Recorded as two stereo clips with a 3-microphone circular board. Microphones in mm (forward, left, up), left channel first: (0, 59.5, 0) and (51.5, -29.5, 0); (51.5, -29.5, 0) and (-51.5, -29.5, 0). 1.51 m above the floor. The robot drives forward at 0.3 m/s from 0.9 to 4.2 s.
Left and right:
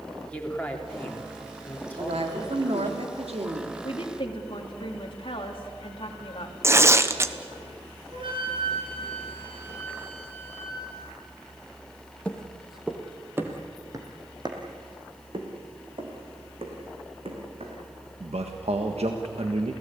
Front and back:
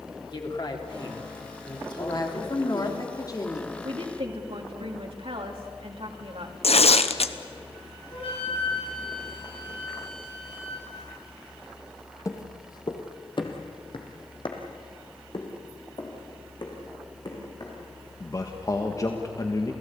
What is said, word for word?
gave a cry of pain. Arrival from Norfolk, Virginia. We did think of going to Greenwich Palace and talking about it. But Paul jumped underneath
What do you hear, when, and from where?
0.2 s a man speaking: 40° left, 3.5 m; by 3.0 s 50° left, 3 m
2.0 s a woman speaking: 50° right, 3 m; by 3.7 s 55° right, 3 m
3.8 s a woman speaking: 155° left, 2.5 m
6.6 s tearing paper: 5° left, 1.1 m
8.1 s a flute: 25° right, 8 m
12.2 s footsteps: 45° left, 2 m; by 17.7 s 45° right, 6 m
18.2 s a man speaking: 55° right, 1.6 m